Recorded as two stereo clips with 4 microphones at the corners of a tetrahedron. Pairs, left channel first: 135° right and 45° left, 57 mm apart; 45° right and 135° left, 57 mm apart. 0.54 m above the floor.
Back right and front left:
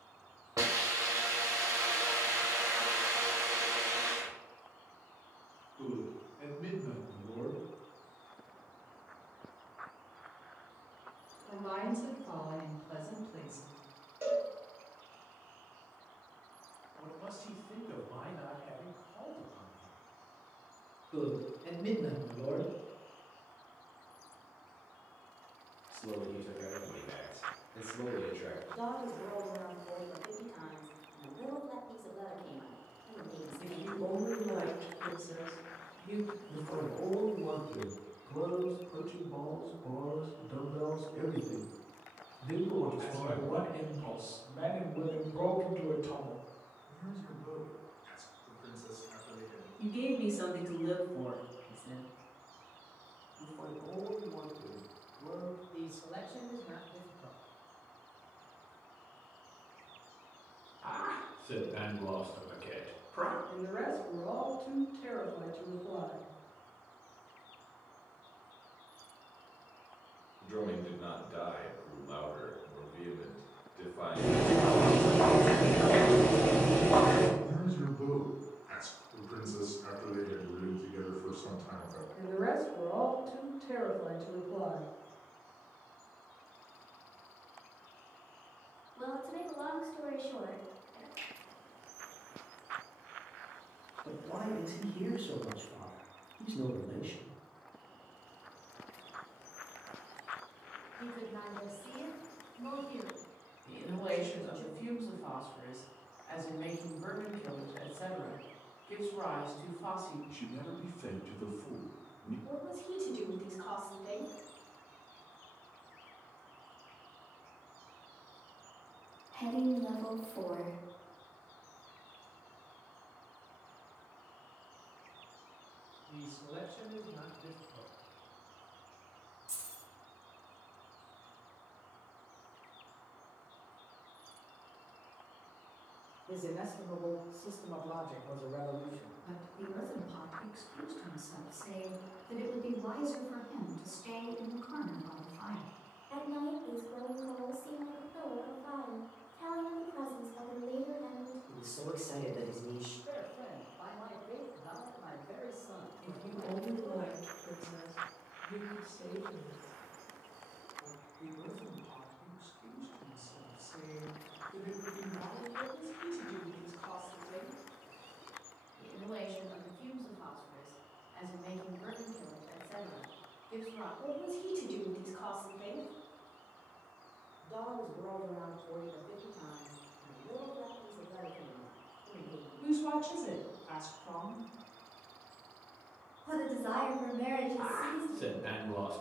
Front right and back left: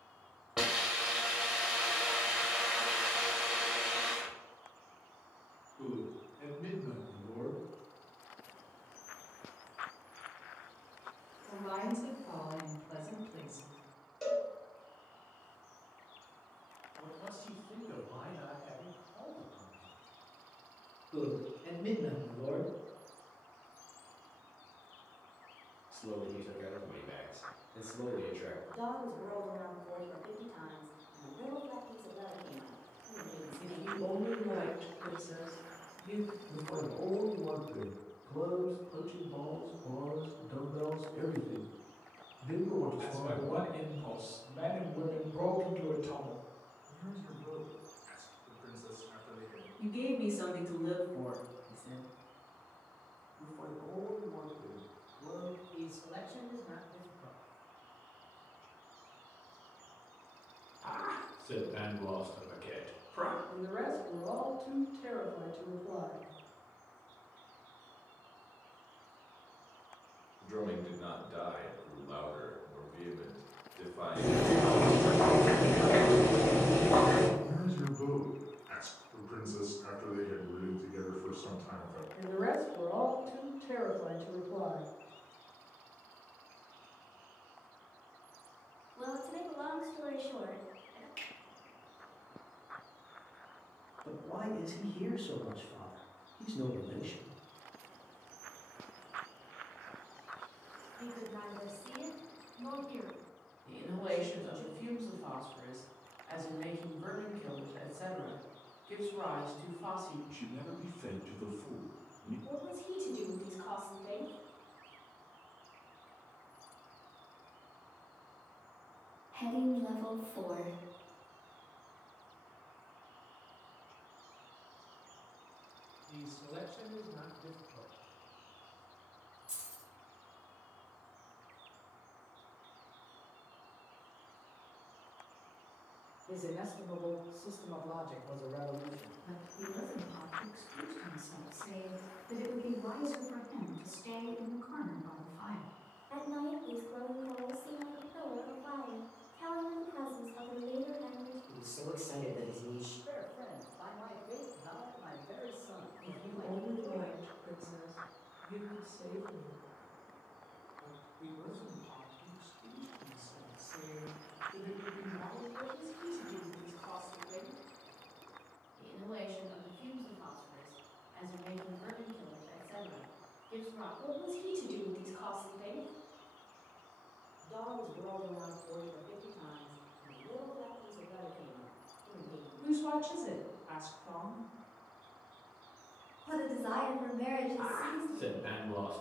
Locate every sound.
0.6 s a hiss: 45° left, 0.7 m
5.8 s a man speaking: 20° right, 1.2 m
11.5 s a woman speaking: 15° right, 1.2 m
14.2 s a cowbell: 30° left, 0.9 m
17.0 s a man speaking: 30° right, 0.9 m
21.1 s a man speaking: 65° right, 0.8 m
25.9 s a man speaking: 95° right, 0.9 m
28.7 s a woman speaking: 140° left, 0.7 m
33.6 s a woman speaking: 45° left, 0.7 m
36.5 s a man speaking: 40° right, 1.9 m
43.0 s a man speaking: 115° right, 1.5 m
46.9 s a man speaking: 145° left, 1.0 m
49.8 s a woman speaking: 25° right, 1.6 m
53.4 s a man speaking: 45° right, 0.7 m
55.7 s a man speaking: 85° right, 1.2 m
60.8 s a man speaking: 115° right, 0.9 m
63.5 s a woman speaking: 160° right, 0.9 m
70.4 s a man speaking: 140° right, 1.0 m
74.2 s boiling: 75° right, 0.8 m
77.4 s a man speaking: 20° right, 1.4 m
82.1 s a woman speaking: 40° right, 1.8 m
89.0 s a woman speaking: 135° right, 0.9 m
91.2 s a finger snap: 20° left, 1.3 m
94.0 s a man speaking: 15° left, 0.6 m
101.0 s a woman speaking: 125° right, 1.8 m
103.6 s a woman speaking: 120° right, 1.6 m
110.3 s a man speaking: 130° right, 1.5 m
112.4 s a woman speaking: 65° right, 1.5 m
119.3 s a woman speaking: 175° right, 1.7 m
126.1 s a man speaking: 20° left, 1.7 m
129.5 s keys jangling: 160° right, 0.9 m
136.3 s a man speaking: 55° left, 1.3 m
139.2 s a woman speaking: 40° right, 2.0 m
146.1 s a woman speaking: 105° right, 1.6 m
151.5 s a man speaking: 10° right, 1.1 m
153.1 s a man speaking: 25° right, 1.9 m
156.0 s a woman speaking: 165° left, 1.5 m
160.8 s a woman speaking: 15° left, 0.9 m
165.5 s a woman speaking: 5° right, 1.5 m
168.8 s a woman speaking: 170° left, 1.2 m
174.0 s a woman speaking: 95° right, 0.7 m
177.4 s a woman speaking: 5° right, 1.5 m
182.6 s a woman speaking: 175° left, 1.6 m
186.2 s a woman speaking: 20° left, 1.2 m
187.6 s a man speaking: 145° left, 0.8 m